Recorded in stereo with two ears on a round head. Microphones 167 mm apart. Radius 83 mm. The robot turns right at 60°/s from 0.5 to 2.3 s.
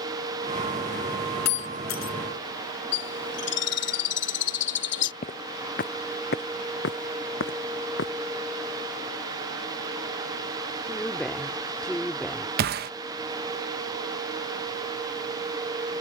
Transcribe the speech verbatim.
Too bad, too bad.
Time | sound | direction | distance
1.4 | breaking glass | 60° left (ahead or behind) | ?
2.9 | a bird | 65° left (ahead or behind) | ?
5.2 | footsteps | 45° left (ahead or behind) | ?
10.8 | a woman speaking | 5° left (ahead or behind) | ?
12.6 | a gunshot | 55° right (ahead or behind) | ?